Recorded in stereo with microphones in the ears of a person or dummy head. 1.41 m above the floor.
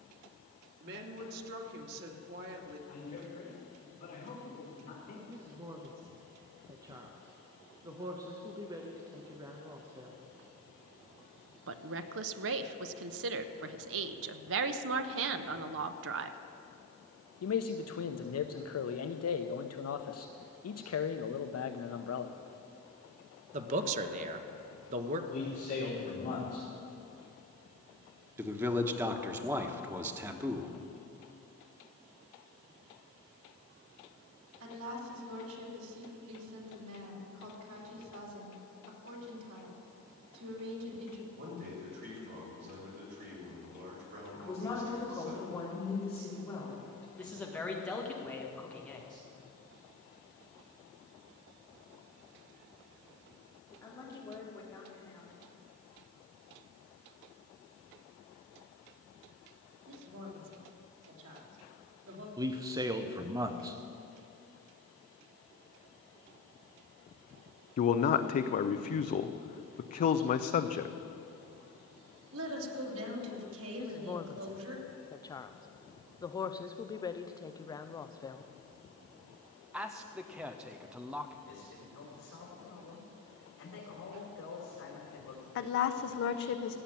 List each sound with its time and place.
0.8 s a woman speaking: 55° right (ahead or behind), 1.8 m
2.9 s a man speaking: 40° left (ahead or behind), 4.5 m
5.3 s a woman speaking: 25° right (ahead or behind), 0.8 m
11.7 s a woman speaking: 70° right (ahead or behind), 0.8 m
17.4 s a man speaking: 80° left, 0.9 m
23.5 s a man speaking: 35° right (ahead or behind), 0.7 m
25.3 s a man speaking: 40° left (ahead or behind), 4.5 m
28.4 s a man speaking: 10° right (ahead or behind), 1.0 m
34.6 s a woman speaking: 75° right (ahead or behind), 3.5 m
41.4 s a man speaking: 55° right (ahead or behind), 4.5 m
44.3 s a woman speaking: 15° left (ahead or behind), 4 m
47.2 s a man speaking: 5° left (ahead or behind), 1.5 m
53.7 s a woman speaking: 10° left (ahead or behind), 3 m
59.9 s a woman speaking: 70° right (ahead or behind), 3 m
62.4 s a man speaking: 25° right (ahead or behind), 0.8 m
67.8 s a man speaking: 40° left (ahead or behind), 0.7 m
72.3 s a woman speaking: 75° right (ahead or behind), 3 m
73.8 s a woman speaking: 15° left (ahead or behind), 0.7 m
79.7 s a man speaking: 10° right (ahead or behind), 0.5 m
81.5 s a man speaking: 80° left, 4 m
85.5 s a woman speaking: 60° left (ahead or behind), 1.0 m